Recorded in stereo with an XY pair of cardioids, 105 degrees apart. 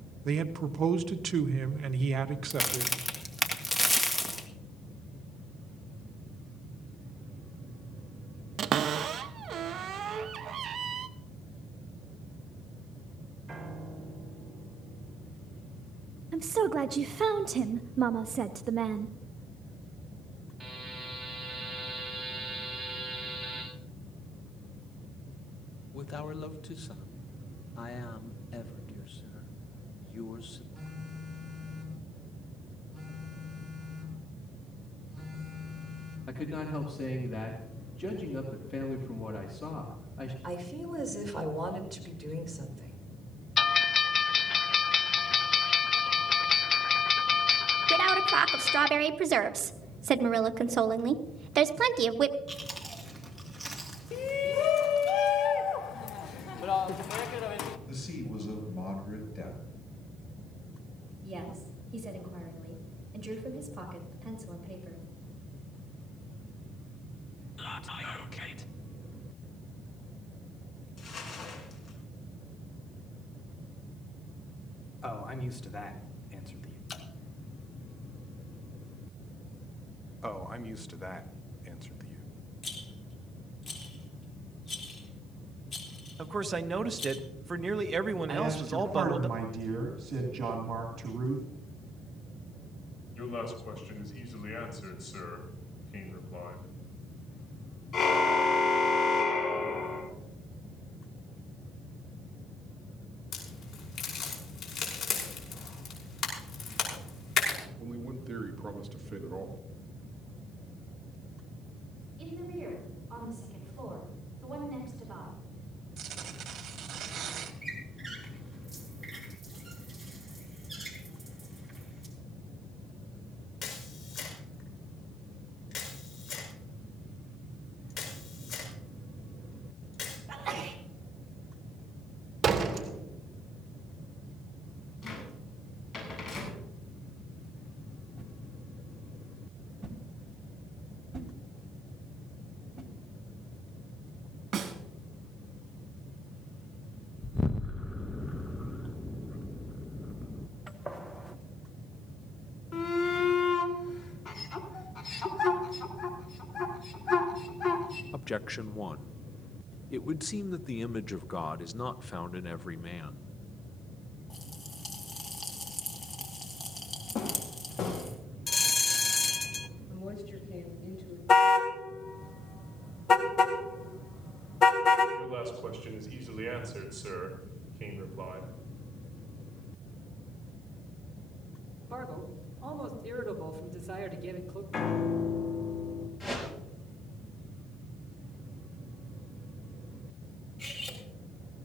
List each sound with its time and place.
0.2 s a man speaking: 55° right, 1.1 m
2.5 s a crack: 10° left, 1.8 m
8.6 s a cupboard door: 60° right, 0.7 m
13.5 s a piano: 20° right, 5 m
16.3 s a woman speaking: 40° right, 0.6 m
20.6 s a buzzer: 15° right, 8.5 m
25.9 s a man speaking: 60° left, 1.2 m
30.7 s a phone buzzing: 5° right, 6 m
36.3 s a man speaking: 30° left, 2.5 m
40.4 s a woman speaking: 10° right, 5 m
43.6 s a bell: 40° left, 0.5 m
47.9 s a woman speaking: 55° right, 1.1 m
52.5 s chewing: 5° right, 2 m
54.1 s a shout: 70° left, 0.9 m
57.9 s a man speaking: 35° left, 7 m
61.2 s a woman speaking: 15° right, 7 m
67.6 s whispering: 35° left, 1.7 m
71.0 s crumpling: 55° left, 4 m
75.0 s a man speaking: 25° left, 2.5 m
76.9 s dripping: 45° left, 1.6 m
80.2 s a man speaking: straight ahead, 1.3 m
82.6 s a rattle: 35° left, 3.5 m
86.2 s a man speaking: 30° right, 1.2 m
88.3 s a man speaking: 60° right, 2.5 m
93.2 s a man speaking: 45° left, 6.5 m
97.9 s a car horn: 50° left, 5.5 m
103.3 s a crack: 60° left, 6 m
107.8 s a man speaking: 30° right, 1.8 m
112.2 s a woman speaking: 20° right, 5.5 m
116.0 s tearing paper: 65° right, 1.8 m
117.6 s a squeak: 5° right, 4.5 m
123.6 s a camera shutter: 60° left, 5 m
130.3 s a sneeze: 55° right, 3.5 m
132.4 s a door slam: 45° right, 2.5 m
135.0 s a cupboard door: 40° left, 9 m
138.2 s a whoosh: 40° right, 2.5 m
144.5 s a snare drum: 60° right, 3 m
147.2 s an explosion: 15° left, 0.8 m
150.7 s a gunshot: straight ahead, 1.0 m
152.7 s a shout: 45° left, 4 m
158.1 s a man speaking: 25° left, 0.6 m
164.3 s a pop: 25° left, 3.5 m
167.2 s footsteps: 60° left, 5.5 m
168.5 s a bell: 25° left, 0.8 m
169.9 s a woman speaking: 45° left, 7 m
171.3 s a car horn: 55° left, 2.5 m
175.2 s a man speaking: 40° right, 4 m
181.9 s a man speaking: 20° right, 4 m
184.7 s a piano: 45° left, 2.5 m
186.2 s a whoosh: 15° left, 5 m
190.6 s cutlery clinking: 20° left, 4 m